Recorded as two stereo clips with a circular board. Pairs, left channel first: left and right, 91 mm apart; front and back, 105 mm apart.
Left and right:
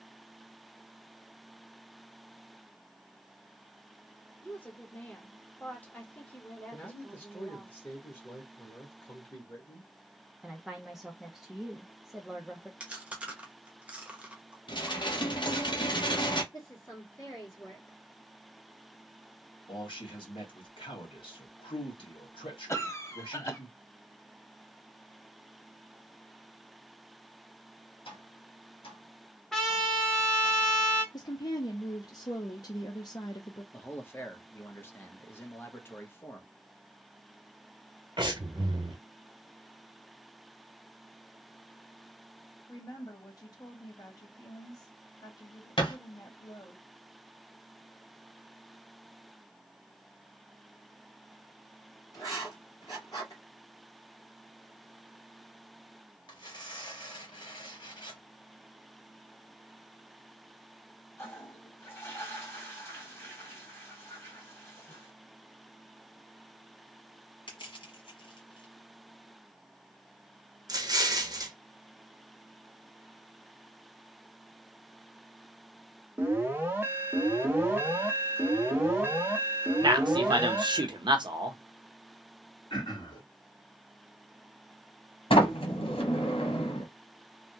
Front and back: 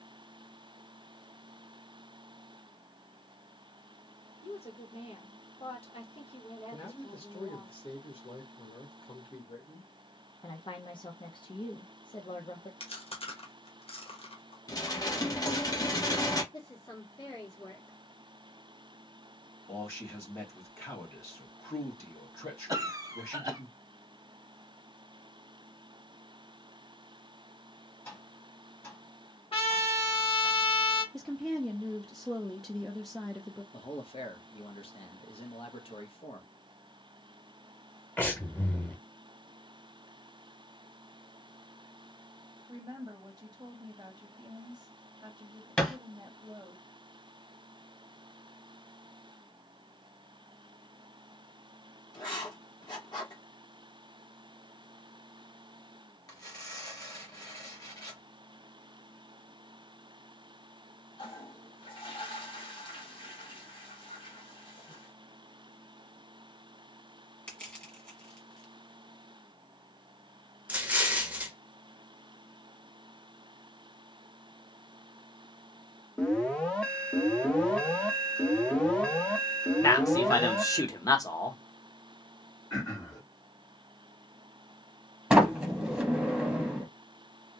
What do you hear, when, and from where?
4.4 s a woman speaking: 15° left, 1.3 m
6.7 s a man speaking: 25° left, 1.5 m
10.4 s a woman speaking: 5° right, 0.6 m
12.8 s chewing: 15° right, 1.0 m
14.7 s dishes clattering: 55° left, 0.9 m
16.5 s a woman speaking: 40° left, 2.0 m
19.7 s a man speaking: 60° left, 1.9 m
22.7 s a cough: 135° left, 1.0 m
28.1 s tapping: 70° left, 1.6 m
29.5 s a trumpet: 5° left, 1.4 m
31.1 s a woman speaking: 90° left, 0.6 m
33.7 s a man speaking: 25° left, 0.9 m
38.2 s breathing: 70° right, 1.1 m
42.7 s a woman speaking: 135° left, 0.8 m
45.8 s a thud: 80° left, 1.4 m
52.1 s writing: 45° left, 2 m
56.3 s tearing paper: 55° left, 2.5 m
61.2 s a toilet flushing: 30° left, 1.5 m
67.5 s crushing: 75° left, 1.6 m
70.7 s an explosion: 110° right, 0.7 m
76.2 s an alarm: 70° right, 0.8 m
79.8 s a man speaking: 55° right, 0.7 m
82.7 s throat clearing: 55° left, 1.9 m
85.3 s a sliding door: 100° left, 1.0 m